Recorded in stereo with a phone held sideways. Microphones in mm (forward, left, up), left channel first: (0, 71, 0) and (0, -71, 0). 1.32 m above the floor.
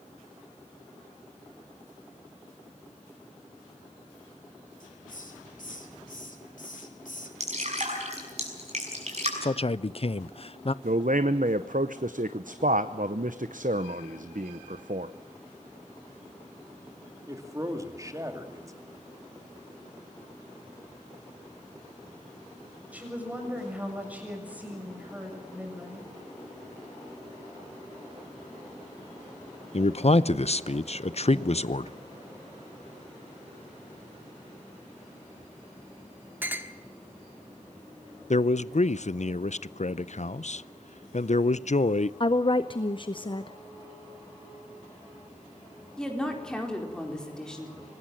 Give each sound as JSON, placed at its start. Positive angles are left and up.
{"t": 4.8, "sound": "a hiss", "side_deg": 75, "distance_m": 2.5}
{"t": 7.4, "sound": "dripping", "side_deg": -55, "distance_m": 6.0}
{"t": 9.4, "sound": "a man speaking", "side_deg": 45, "distance_m": 0.5}
{"t": 10.8, "sound": "a man speaking", "side_deg": -80, "distance_m": 0.8}
{"t": 17.3, "sound": "a man speaking", "side_deg": -25, "distance_m": 2.5}
{"t": 22.9, "sound": "a woman speaking", "side_deg": -10, "distance_m": 7.0}
{"t": 29.7, "sound": "a man speaking", "side_deg": 50, "distance_m": 0.7}
{"t": 36.4, "sound": "a clink", "side_deg": -15, "distance_m": 1.5}
{"t": 38.3, "sound": "a man speaking", "side_deg": 60, "distance_m": 0.5}
{"t": 42.2, "sound": "a woman speaking", "side_deg": 40, "distance_m": 0.7}
{"t": 46.0, "sound": "a woman speaking", "side_deg": 5, "distance_m": 4.5}